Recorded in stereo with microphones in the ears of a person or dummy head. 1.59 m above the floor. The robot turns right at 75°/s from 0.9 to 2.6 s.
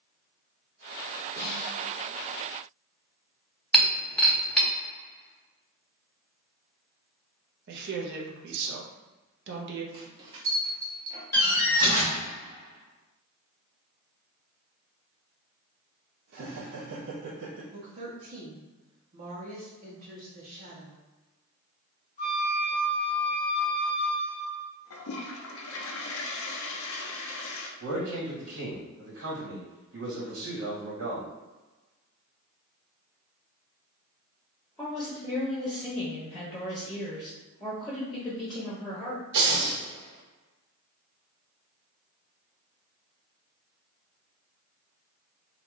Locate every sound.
1.4 s a snare drum: 15° left, 0.9 m; by 1.8 s 45° left, 0.9 m
3.7 s breaking glass: 5° left (ahead or behind), 1.2 m
7.7 s a woman speaking: 65° right (ahead or behind), 0.8 m
9.9 s a bell: 25° right (ahead or behind), 0.7 m
11.3 s a door slam: 15° left (ahead or behind), 1.2 m
16.3 s laughter: 65° right (ahead or behind), 0.7 m
17.7 s a woman speaking: 45° right (ahead or behind), 0.8 m
22.2 s a flute: 45° left (ahead or behind), 0.9 m
24.9 s a toilet flushing: 70° left (ahead or behind), 0.5 m
27.8 s a man speaking: 75° right (ahead or behind), 1.7 m
34.8 s a woman speaking: 5° left (ahead or behind), 0.9 m
39.3 s breathing: 60° right (ahead or behind), 1.3 m